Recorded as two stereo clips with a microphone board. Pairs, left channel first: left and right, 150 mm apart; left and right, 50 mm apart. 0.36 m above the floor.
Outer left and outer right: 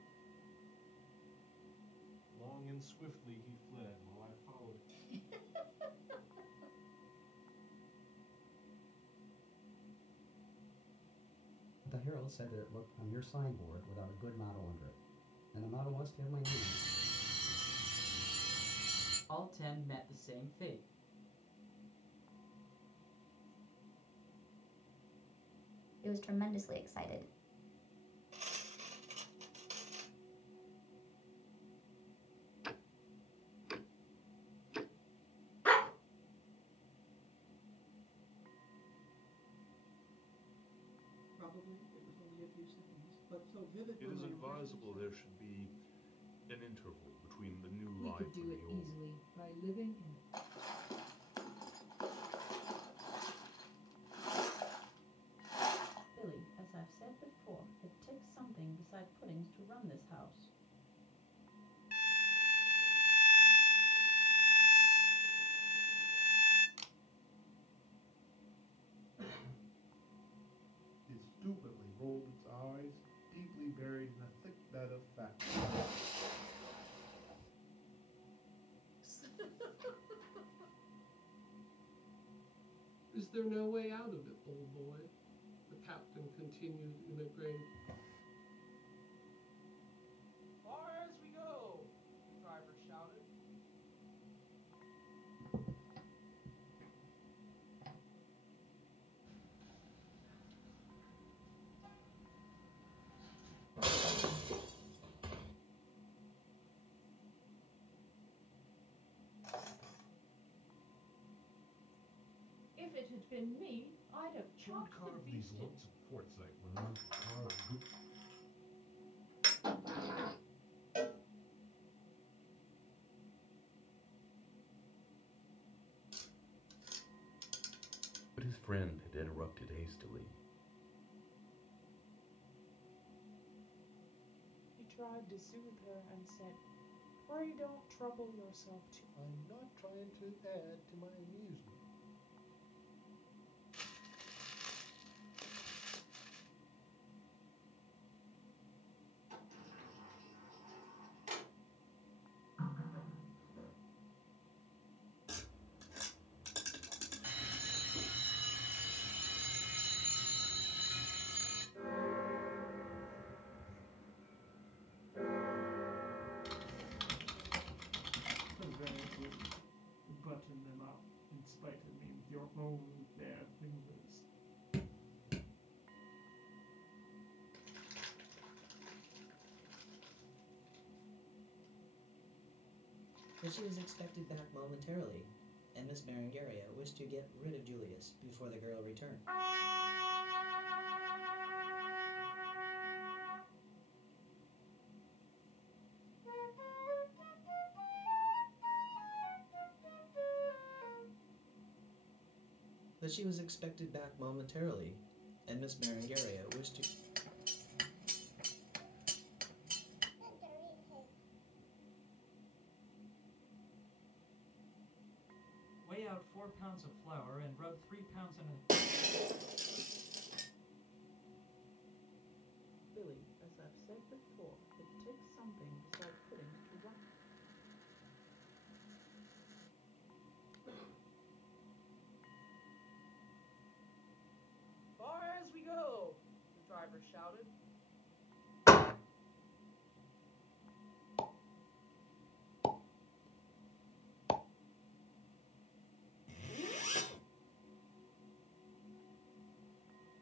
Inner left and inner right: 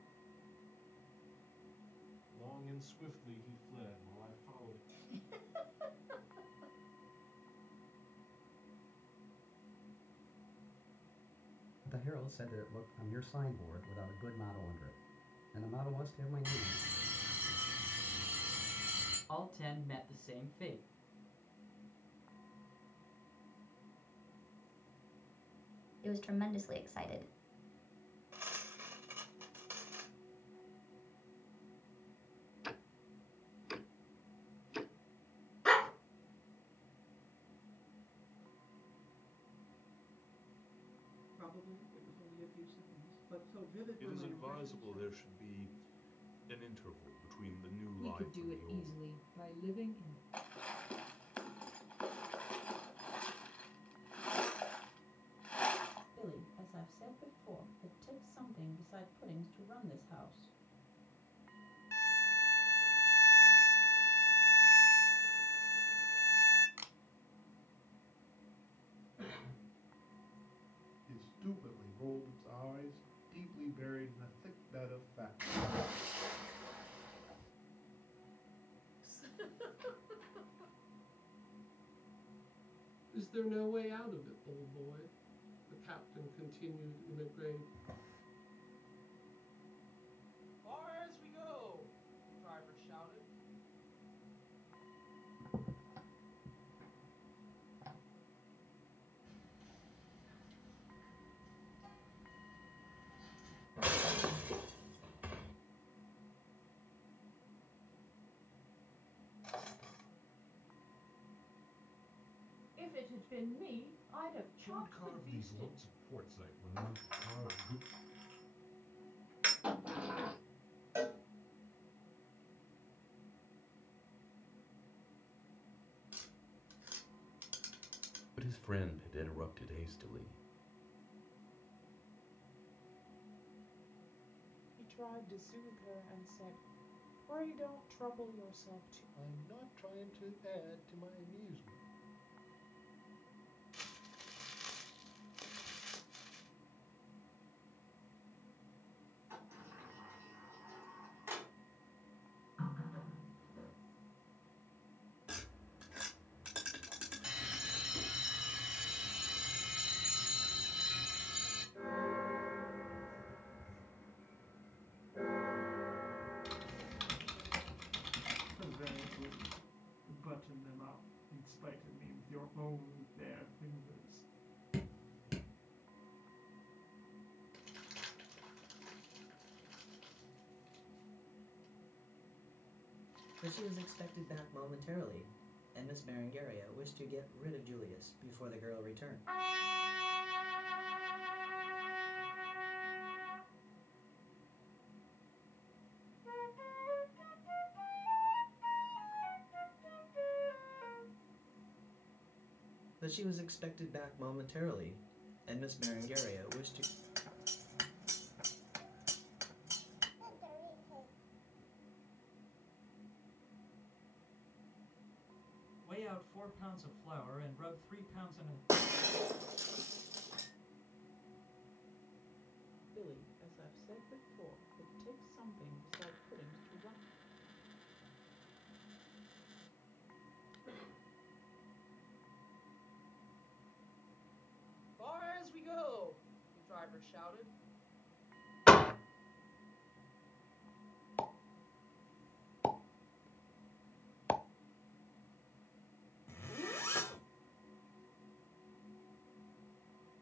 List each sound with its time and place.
2.4 s a man speaking: 5° left (ahead or behind), 1.4 m; by 4.8 s 10° right (ahead or behind), 3 m
4.9 s a giggle: 55° right (ahead or behind), 2.0 m
11.8 s a man speaking: 30° left (ahead or behind), 1.2 m
16.4 s a bell: 40° right (ahead or behind), 1.7 m
19.3 s a man speaking: 25° left (ahead or behind), 1.5 m
26.0 s a woman speaking: 20° left (ahead or behind), 1.4 m
28.3 s cutlery clinking: 50° right (ahead or behind), 0.6 m
32.6 s ticking: 5° right (ahead or behind), 0.5 m
35.6 s a dog barking: 10° left (ahead or behind), 1.4 m
41.4 s a man speaking: 35° right (ahead or behind), 4 m
44.0 s a man speaking: 10° left (ahead or behind), 1.0 m
48.0 s a woman speaking: 15° left (ahead or behind), 4 m
50.3 s dishes clattering: 25° left (ahead or behind), 1.2 m
56.2 s a woman speaking: 5° left (ahead or behind), 1.9 m
61.9 s a violin: 75° left (ahead or behind), 0.6 m
66.8 s a camera shutter: 50° right (ahead or behind), 0.6 m
69.2 s a cough: 25° right (ahead or behind), 5 m
71.1 s a man speaking: 20° right (ahead or behind), 2.0 m
75.4 s a splash: 35° right (ahead or behind), 3 m
79.0 s a giggle: 30° right (ahead or behind), 1.5 m
83.1 s a woman speaking: 5° left (ahead or behind), 3 m
87.7 s a drawer: 70° right (ahead or behind), 1.6 m
90.6 s a woman speaking: 15° right (ahead or behind), 2 m
95.4 s a crack: 70° right (ahead or behind), 0.6 m
99.2 s whispering: 15° right (ahead or behind), 4.5 m
103.8 s breaking glass: 35° right (ahead or behind), 0.8 m
109.4 s a drawer: 20° left (ahead or behind), 1.1 m
112.8 s a woman speaking: 45° right (ahead or behind), 1.6 m
114.7 s a man speaking: 5° left (ahead or behind), 4.5 m
116.8 s a doorbell: 30° right (ahead or behind), 1.5 m
119.6 s a sliding door: 30° right (ahead or behind), 1.7 m
121.0 s a cowbell: 60° right (ahead or behind), 2.5 m
126.1 s tapping: 40° right (ahead or behind), 1.5 m
128.4 s a man speaking: 10° left (ahead or behind), 1.2 m
134.8 s a woman speaking: 25° left (ahead or behind), 1.1 m
139.2 s a man speaking: 20° left (ahead or behind), 1.1 m
143.7 s crumpling: 5° left (ahead or behind), 1.2 m
149.3 s a sliding door: 55° right (ahead or behind), 3 m
152.6 s a running tap: 20° left (ahead or behind), 2.5 m
155.3 s tapping: 20° right (ahead or behind), 4.5 m
157.2 s a bell: 15° right (ahead or behind), 1.6 m
161.8 s a bell: centre (ahead or behind), 3 m
166.4 s typing on a keyboard: centre (ahead or behind), 2.0 m
168.6 s a woman speaking: 35° right (ahead or behind), 4 m
174.7 s dripping: 5° right (ahead or behind), 3.5 m
177.5 s crumpling: 10° right (ahead or behind), 4.5 m
183.4 s a man speaking: 45° right (ahead or behind), 1.1 m
189.3 s a trumpet: 15° right (ahead or behind), 0.9 m
196.2 s a flute: 30° left (ahead or behind), 1.0 m
203.0 s a man speaking: 40° right (ahead or behind), 1.3 m
205.8 s scissors: 70° right (ahead or behind), 0.7 m
210.2 s a child speaking: 70° right (ahead or behind), 1.0 m
215.8 s a man speaking: 5° left (ahead or behind), 2.5 m
218.7 s breaking glass: 65° right (ahead or behind), 0.9 m
222.9 s a woman speaking: 15° left (ahead or behind), 1.2 m
225.9 s a dropped coin: 20° right (ahead or behind), 0.6 m
230.7 s a cough: 20° right (ahead or behind), 5 m
235.0 s a woman speaking: 15° left (ahead or behind), 1.2 m
238.7 s a door slam: 20° left (ahead or behind), 0.7 m
241.2 s a pop: 35° left (ahead or behind), 0.5 m
246.3 s a zipper: 55° left (ahead or behind), 0.6 m